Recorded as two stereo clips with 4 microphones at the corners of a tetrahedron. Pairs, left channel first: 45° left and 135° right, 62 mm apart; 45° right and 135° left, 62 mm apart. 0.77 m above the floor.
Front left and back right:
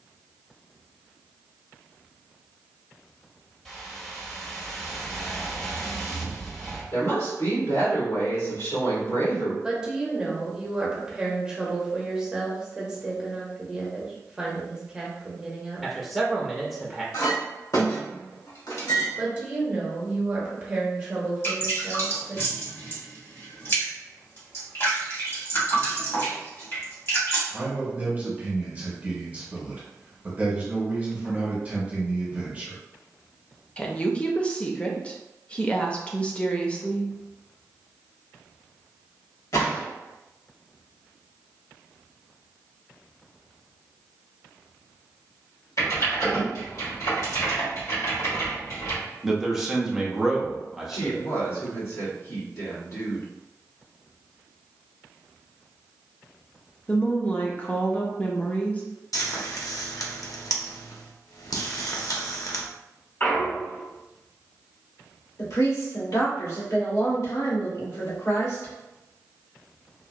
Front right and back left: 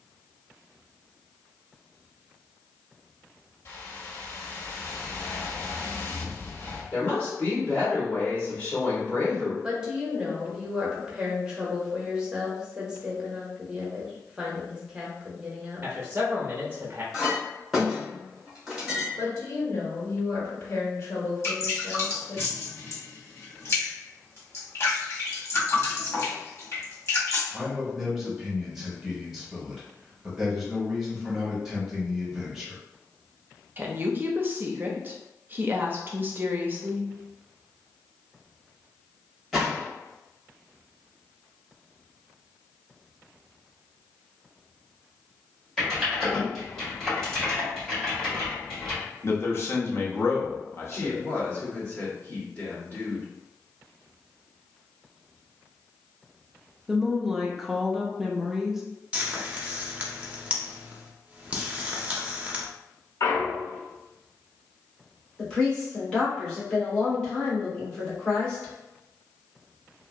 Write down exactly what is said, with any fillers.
There must be better ways of showing bravery. But do you know you are preparing trouble for yourself? Said Stepan Arkadyevitch, finding his cap and getting up. After several minutes had passed. But do you know you are preparing trouble for yourself? Said "I'm of Neb's opinion," said Gideon Spilett, "but that is no reason for not attempting the adventure." "Can you keep a secret?" he asked mysteriously. That their sins may grow, I She it said. was who had said, "Heat damn dude." The moonlight called up memories. The priests and doctors have been a long time looking for the Christ.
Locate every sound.
3.6 s a whoosh: 35° right, 1.3 m
6.9 s a woman speaking: 25° left, 1.9 m
9.6 s a woman speaking: straight behind, 0.8 m
15.8 s a man speaking: 140° left, 0.5 m
17.1 s a clink: 55° left, 1.3 m
19.2 s a woman speaking: 65° right, 1.0 m
21.4 s dripping: straight ahead, 1.5 m
27.5 s a man speaking: 145° right, 1.1 m
33.8 s a woman speaking: 105° left, 0.5 m
39.5 s a gunshot: 50° left, 1.6 m
45.8 s typing on a keyboard: 40° left, 1.8 m
49.2 s a man speaking: 55° right, 0.8 m
50.9 s a woman speaking: 15° left, 1.5 m
56.9 s a woman speaking: 60° left, 0.5 m
59.1 s frying: 70° left, 0.6 m
63.2 s a clunk: 15° right, 0.6 m
65.4 s a woman speaking: 35° left, 1.7 m